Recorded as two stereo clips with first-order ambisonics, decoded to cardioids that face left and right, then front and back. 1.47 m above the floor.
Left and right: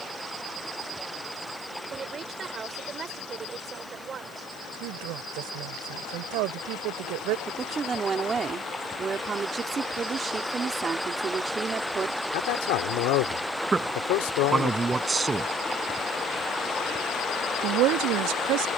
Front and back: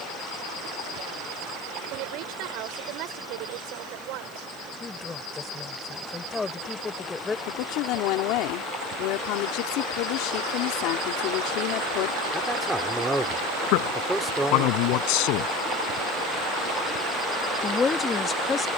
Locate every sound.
1.9 s a woman speaking: 155° right
4.8 s a woman speaking: 75° right
7.5 s a woman speaking: 20° right
12.3 s a man speaking: 95° left
13.7 s a man speaking: 15° right
17.6 s a woman speaking: 70° right